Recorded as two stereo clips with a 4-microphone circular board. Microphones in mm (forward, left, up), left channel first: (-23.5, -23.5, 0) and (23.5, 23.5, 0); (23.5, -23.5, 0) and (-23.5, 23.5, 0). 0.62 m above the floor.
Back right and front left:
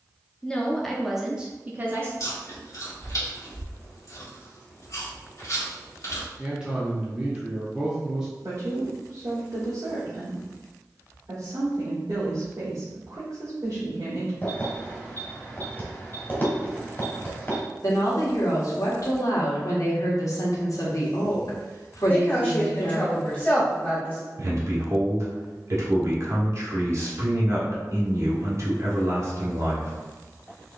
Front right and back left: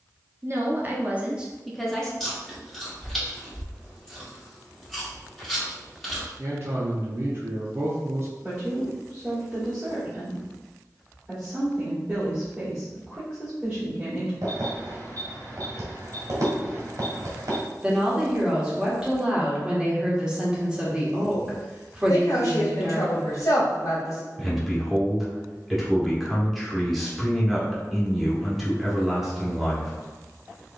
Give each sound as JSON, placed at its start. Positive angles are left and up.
{"t": 0.4, "sound": "a woman speaking", "azimuth_deg": 160, "distance_m": 1.0}
{"t": 2.2, "sound": "chewing", "azimuth_deg": -130, "distance_m": 2.0}
{"t": 6.4, "sound": "a man speaking", "azimuth_deg": 120, "distance_m": 0.9}
{"t": 8.4, "sound": "a woman speaking", "azimuth_deg": 65, "distance_m": 2.0}
{"t": 14.4, "sound": "keys jangling", "azimuth_deg": 165, "distance_m": 1.8}
{"t": 17.8, "sound": "a woman speaking", "azimuth_deg": -150, "distance_m": 1.5}
{"t": 22.1, "sound": "a woman speaking", "azimuth_deg": -70, "distance_m": 1.7}
{"t": 24.4, "sound": "a man speaking", "azimuth_deg": 50, "distance_m": 1.6}